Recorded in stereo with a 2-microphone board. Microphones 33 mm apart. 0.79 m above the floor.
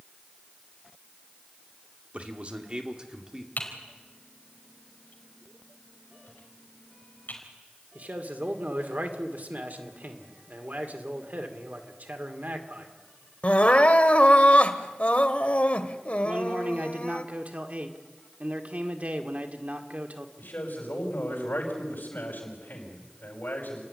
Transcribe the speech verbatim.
but he was unable to complete. He shoves his old nose right through the smash in the ping, and wags his old head at me like a chattering magpie. One morning I did not go till eight, and there came a day when I did not go till... He shoves his old nose right through the smash in the ping, and wags his...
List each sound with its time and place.
2.1 s a man speaking: 45° right (ahead or behind), 2.5 m; by 3.5 s 20° right (ahead or behind), 2.5 m
3.6 s typing on a keyboard: 60° left (ahead or behind), 4.5 m
8.0 s a man speaking: 60° right (ahead or behind), 2.5 m
13.4 s crying: 45° left (ahead or behind), 1.2 m
16.2 s a man speaking: 45° right (ahead or behind), 1.8 m
20.4 s a man speaking: 80° left, 5 m